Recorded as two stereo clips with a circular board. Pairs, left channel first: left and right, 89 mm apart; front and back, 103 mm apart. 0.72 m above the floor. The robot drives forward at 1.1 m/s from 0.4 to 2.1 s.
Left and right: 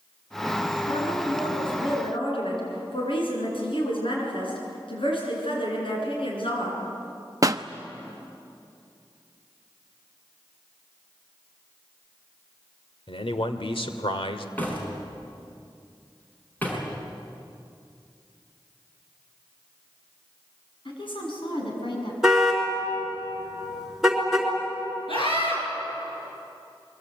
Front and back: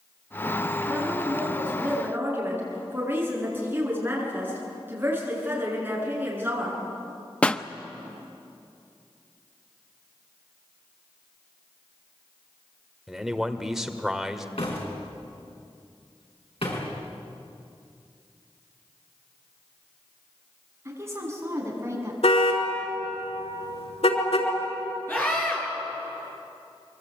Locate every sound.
0.9 s a woman speaking: 100° left, 8 m; by 6.8 s 110° left, 8.5 m
7.4 s a pop: 70° right, 0.7 m
13.1 s a man speaking: 95° left, 1.9 m
14.6 s a door slam: 20° left, 6 m
20.9 s a woman speaking: 115° left, 7 m
22.2 s a car horn: 5° right, 4.5 m
25.1 s a scream: 70° left, 9.5 m